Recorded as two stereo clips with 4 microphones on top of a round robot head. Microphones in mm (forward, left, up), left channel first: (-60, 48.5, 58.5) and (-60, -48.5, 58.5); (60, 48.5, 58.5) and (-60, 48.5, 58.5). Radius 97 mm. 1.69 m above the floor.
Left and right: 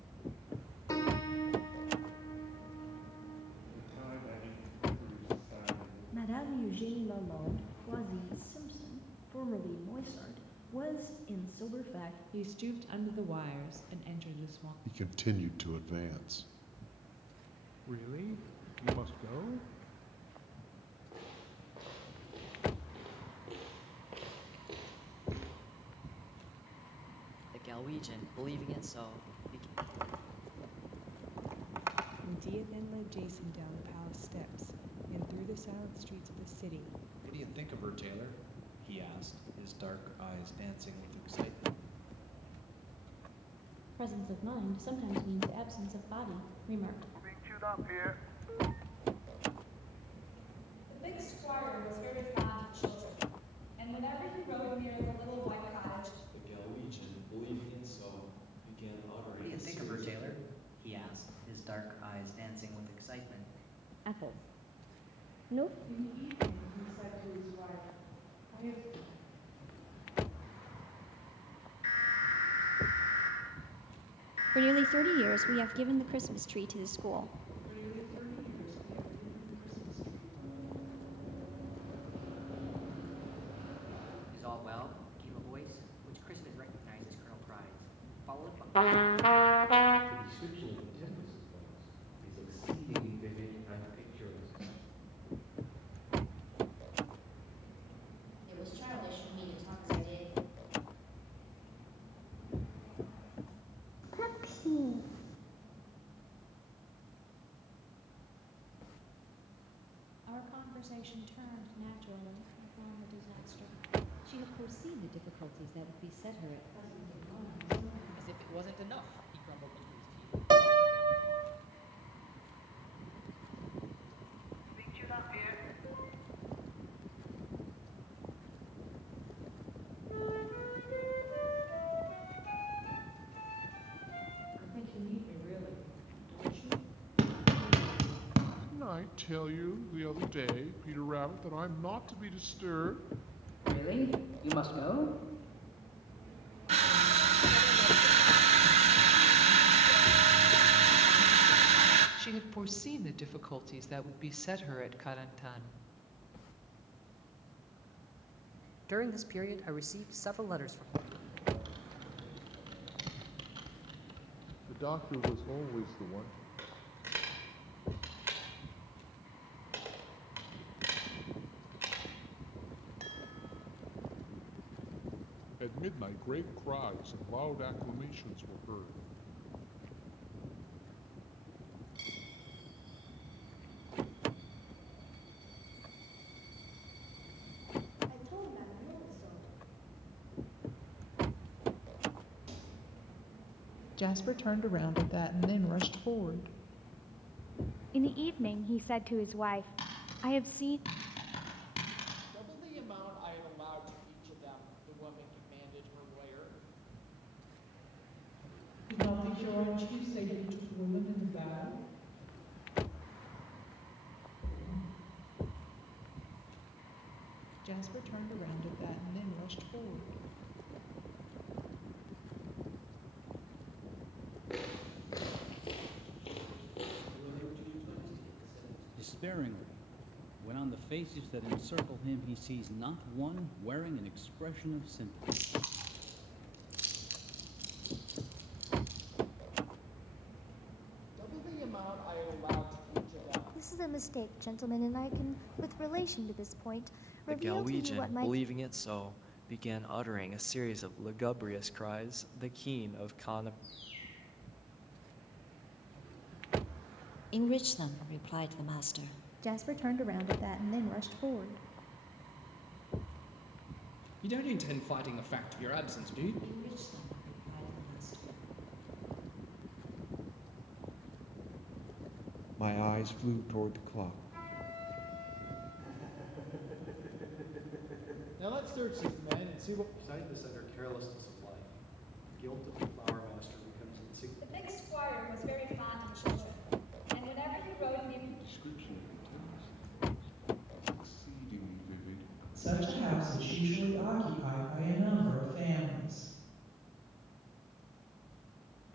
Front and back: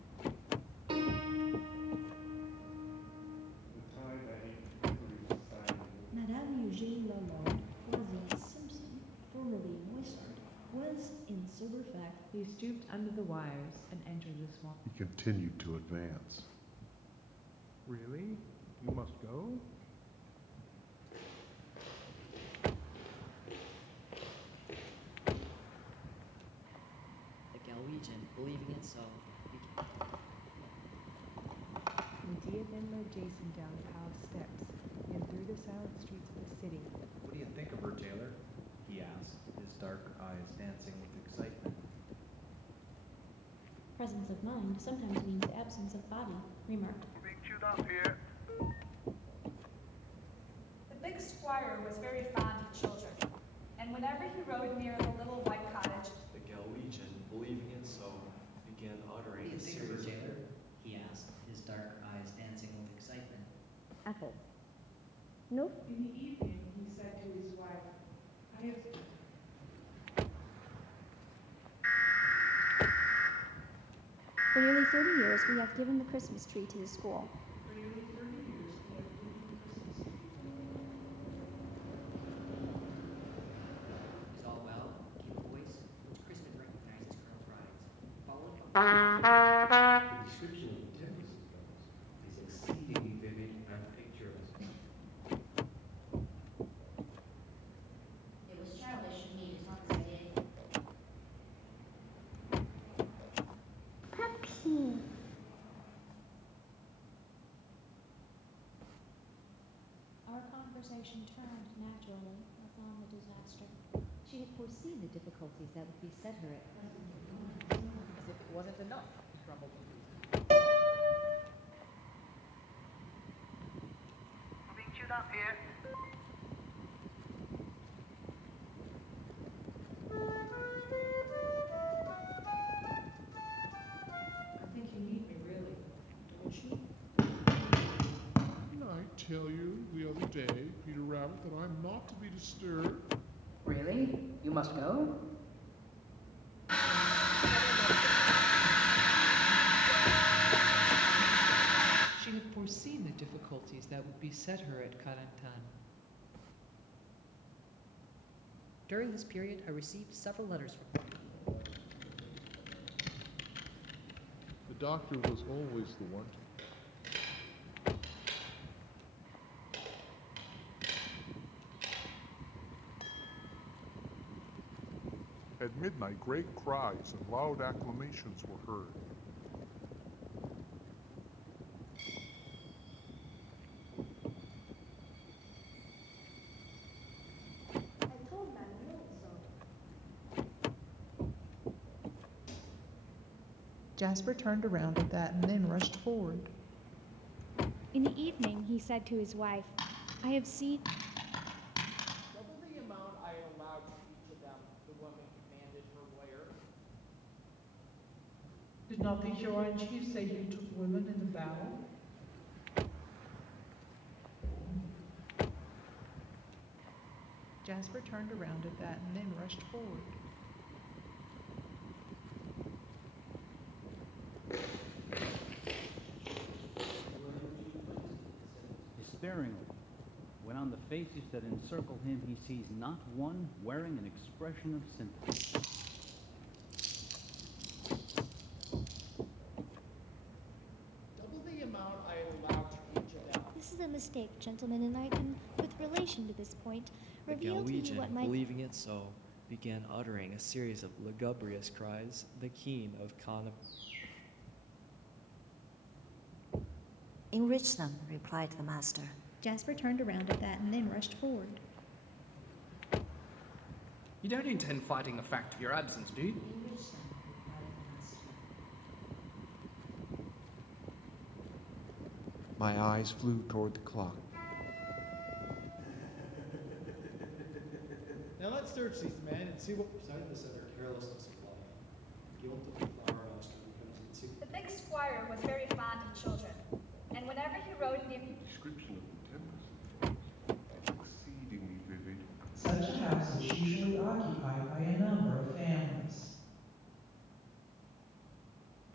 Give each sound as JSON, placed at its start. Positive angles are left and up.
{"t": 0.9, "sound": "a piano", "azimuth_deg": 140, "distance_m": 2.5}
{"t": 3.7, "sound": "a man speaking", "azimuth_deg": -70, "distance_m": 3.0}
{"t": 6.1, "sound": "a woman speaking", "azimuth_deg": 160, "distance_m": 1.9}
{"t": 12.3, "sound": "a woman speaking", "azimuth_deg": -80, "distance_m": 1.1}
{"t": 14.8, "sound": "a man speaking", "azimuth_deg": -100, "distance_m": 0.9}
{"t": 17.9, "sound": "a man speaking", "azimuth_deg": -100, "distance_m": 0.7}
{"t": 21.1, "sound": "footsteps", "azimuth_deg": -30, "distance_m": 6.5}
{"t": 27.5, "sound": "a man speaking", "azimuth_deg": 180, "distance_m": 1.3}
{"t": 29.8, "sound": "a running tap", "azimuth_deg": -130, "distance_m": 0.9}
{"t": 32.2, "sound": "a woman speaking", "azimuth_deg": -95, "distance_m": 1.0}
{"t": 37.2, "sound": "a man speaking", "azimuth_deg": -105, "distance_m": 2.0}
{"t": 44.0, "sound": "a woman speaking", "azimuth_deg": -45, "distance_m": 1.9}
{"t": 47.1, "sound": "a man speaking", "azimuth_deg": -15, "distance_m": 0.5}
{"t": 50.9, "sound": "a woman speaking", "azimuth_deg": 85, "distance_m": 9.0}
{"t": 56.3, "sound": "a man speaking", "azimuth_deg": 100, "distance_m": 5.0}
{"t": 59.4, "sound": "a man speaking", "azimuth_deg": -160, "distance_m": 5.0}
{"t": 64.0, "sound": "a woman speaking", "azimuth_deg": -75, "distance_m": 0.6}
{"t": 65.9, "sound": "a woman speaking", "azimuth_deg": -30, "distance_m": 5.0}
{"t": 68.9, "sound": "a microwave", "azimuth_deg": 40, "distance_m": 4.0}
{"t": 71.8, "sound": "an alarm", "azimuth_deg": 75, "distance_m": 10.0}
{"t": 74.5, "sound": "a woman speaking", "azimuth_deg": -110, "distance_m": 0.6}
{"t": 77.7, "sound": "a woman speaking", "azimuth_deg": -95, "distance_m": 9.0}
{"t": 80.4, "sound": "running footsteps", "azimuth_deg": -60, "distance_m": 5.0}
{"t": 84.3, "sound": "a man speaking", "azimuth_deg": -160, "distance_m": 4.0}
{"t": 88.8, "sound": "a trumpet", "azimuth_deg": 50, "distance_m": 0.9}
{"t": 90.1, "sound": "a man speaking", "azimuth_deg": -10, "distance_m": 5.0}
{"t": 94.6, "sound": "a snare drum", "azimuth_deg": -170, "distance_m": 6.5}
{"t": 98.5, "sound": "a woman speaking", "azimuth_deg": -125, "distance_m": 9.5}
{"t": 104.0, "sound": "a child speaking", "azimuth_deg": 70, "distance_m": 0.8}
{"t": 110.3, "sound": "a woman speaking", "azimuth_deg": -55, "distance_m": 1.8}
{"t": 114.2, "sound": "a woman speaking", "azimuth_deg": -90, "distance_m": 1.1}
{"t": 116.7, "sound": "a woman speaking", "azimuth_deg": -140, "distance_m": 10.0}
{"t": 118.2, "sound": "a man speaking", "azimuth_deg": -75, "distance_m": 1.6}
{"t": 120.5, "sound": "a piano", "azimuth_deg": -130, "distance_m": 1.3}
{"t": 124.7, "sound": "a man speaking", "azimuth_deg": 85, "distance_m": 2.5}
{"t": 130.1, "sound": "a flute", "azimuth_deg": 55, "distance_m": 2.0}
{"t": 134.6, "sound": "a woman speaking", "azimuth_deg": -10, "distance_m": 5.0}
{"t": 137.2, "sound": "hammering", "azimuth_deg": -75, "distance_m": 1.3}
{"t": 138.6, "sound": "a man speaking", "azimuth_deg": -165, "distance_m": 0.9}
{"t": 143.7, "sound": "a man speaking", "azimuth_deg": 120, "distance_m": 3.5}
{"t": 146.7, "sound": "crushing", "azimuth_deg": -85, "distance_m": 1.1}
{"t": 152.2, "sound": "a woman speaking", "azimuth_deg": 175, "distance_m": 1.9}
{"t": 158.9, "sound": "a man speaking", "azimuth_deg": -145, "distance_m": 1.1}
{"t": 160.9, "sound": "typing on a keyboard", "azimuth_deg": -25, "distance_m": 0.9}
{"t": 164.7, "sound": "a man speaking", "azimuth_deg": 30, "distance_m": 0.8}
{"t": 166.6, "sound": "a dropped coin", "azimuth_deg": -155, "distance_m": 3.5}
{"t": 173.0, "sound": "a chime", "azimuth_deg": -55, "distance_m": 1.5}
{"t": 175.6, "sound": "a man speaking", "azimuth_deg": 70, "distance_m": 0.6}
{"t": 181.9, "sound": "a dropped coin", "azimuth_deg": -125, "distance_m": 8.5}
{"t": 188.1, "sound": "a woman speaking", "azimuth_deg": -85, "distance_m": 4.5}
{"t": 192.5, "sound": "a rattle", "azimuth_deg": -40, "distance_m": 2.0}
{"t": 194.0, "sound": "a woman speaking", "azimuth_deg": 125, "distance_m": 1.2}
{"t": 197.9, "sound": "a woman speaking", "azimuth_deg": 160, "distance_m": 0.6}
{"t": 199.8, "sound": "tapping", "azimuth_deg": 50, "distance_m": 4.5}
{"t": 202.3, "sound": "a woman speaking", "azimuth_deg": -105, "distance_m": 3.0}
{"t": 208.9, "sound": "a woman speaking", "azimuth_deg": 75, "distance_m": 9.5}
{"t": 214.4, "sound": "a splash", "azimuth_deg": 75, "distance_m": 2.0}
{"t": 217.6, "sound": "a woman speaking", "azimuth_deg": 100, "distance_m": 1.9}
{"t": 224.5, "sound": "footsteps", "azimuth_deg": 0, "distance_m": 1.7}
{"t": 227.1, "sound": "a man speaking", "azimuth_deg": -70, "distance_m": 6.0}
{"t": 229.0, "sound": "a man speaking", "azimuth_deg": -80, "distance_m": 0.7}
{"t": 235.3, "sound": "chewing", "azimuth_deg": -155, "distance_m": 2.5}
{"t": 241.2, "sound": "a woman speaking", "azimuth_deg": -25, "distance_m": 2.5}
{"t": 243.6, "sound": "a woman speaking", "azimuth_deg": 150, "distance_m": 0.8}
{"t": 247.3, "sound": "a man speaking", "azimuth_deg": 175, "distance_m": 0.8}
{"t": 253.6, "sound": "a bird", "azimuth_deg": 105, "distance_m": 5.5}
{"t": 257.3, "sound": "a woman speaking", "azimuth_deg": 110, "distance_m": 1.0}
{"t": 259.4, "sound": "a woman speaking", "azimuth_deg": -20, "distance_m": 0.9}
{"t": 264.2, "sound": "a man speaking", "azimuth_deg": 75, "distance_m": 1.6}
{"t": 266.4, "sound": "a woman speaking", "azimuth_deg": -75, "distance_m": 5.5}
{"t": 272.6, "sound": "a man speaking", "azimuth_deg": 45, "distance_m": 0.7}
{"t": 274.3, "sound": "a flute", "azimuth_deg": -5, "distance_m": 5.0}
{"t": 275.8, "sound": "laughter", "azimuth_deg": -10, "distance_m": 5.0}
{"t": 278.4, "sound": "a man speaking", "azimuth_deg": -35, "distance_m": 1.9}
{"t": 279.9, "sound": "a man speaking", "azimuth_deg": 165, "distance_m": 5.5}
{"t": 284.4, "sound": "a woman speaking", "azimuth_deg": 80, "distance_m": 10.0}
{"t": 288.3, "sound": "a man speaking", "azimuth_deg": 110, "distance_m": 3.0}
{"t": 292.6, "sound": "a woman speaking", "azimuth_deg": -90, "distance_m": 8.5}